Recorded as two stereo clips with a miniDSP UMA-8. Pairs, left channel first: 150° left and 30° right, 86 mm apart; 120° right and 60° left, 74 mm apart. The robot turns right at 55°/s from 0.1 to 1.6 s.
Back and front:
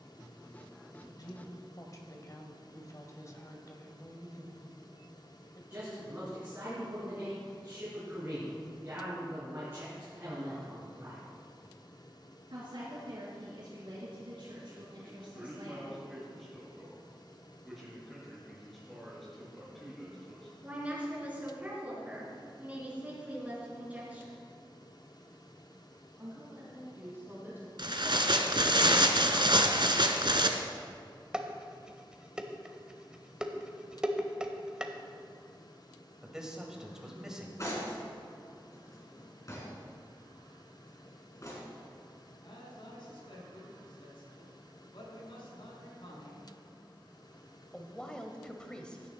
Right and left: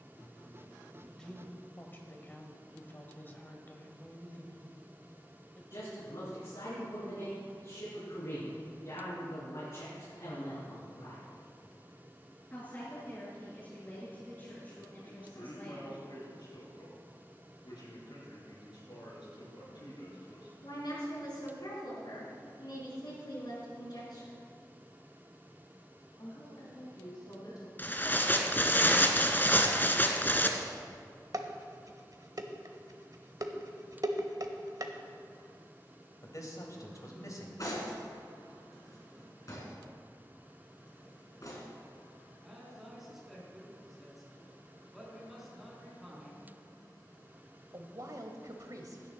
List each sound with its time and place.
1.1 s a woman speaking: 155° left, 1.8 m; by 5.6 s 175° right, 1.8 m
5.7 s a man speaking: 90° right, 4.5 m
12.5 s a woman speaking: 55° right, 5 m
15.0 s a man speaking: 120° right, 5 m
20.6 s a woman speaking: 100° right, 4.5 m
26.2 s a woman speaking: 90° right, 3 m
27.8 s tearing paper: 55° right, 1.0 m
31.3 s dishes clattering: 50° left, 1.0 m
36.2 s a man speaking: 110° right, 2 m
37.6 s cutlery clinking: 155° right, 2.5 m
42.4 s a man speaking: 150° left, 4.5 m
47.7 s a woman speaking: 75° left, 1.4 m